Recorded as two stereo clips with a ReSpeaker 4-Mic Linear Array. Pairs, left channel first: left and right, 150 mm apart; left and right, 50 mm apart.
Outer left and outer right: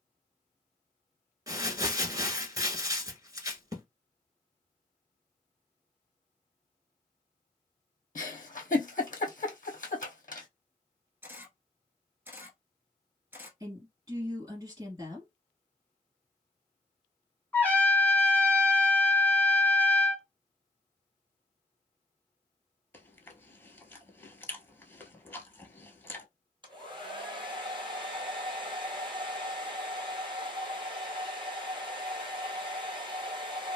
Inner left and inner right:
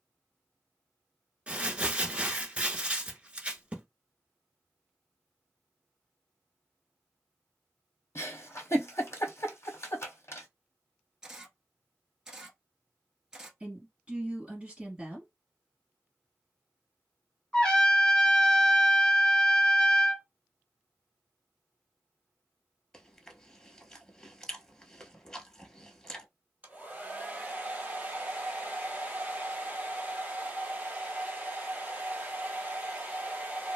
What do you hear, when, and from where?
1.5 s crumpling: 25° right (ahead or behind), 0.7 m
8.2 s a giggle: 65° left (ahead or behind), 0.9 m
11.2 s a camera shutter: 15° right (ahead or behind), 0.9 m
13.6 s a woman speaking: 25° right (ahead or behind), 2 m
17.5 s a trumpet: 15° left (ahead or behind), 0.9 m
22.9 s chewing: 15° left (ahead or behind), 0.7 m
26.6 s a hair dryer: 30° right (ahead or behind), 1.0 m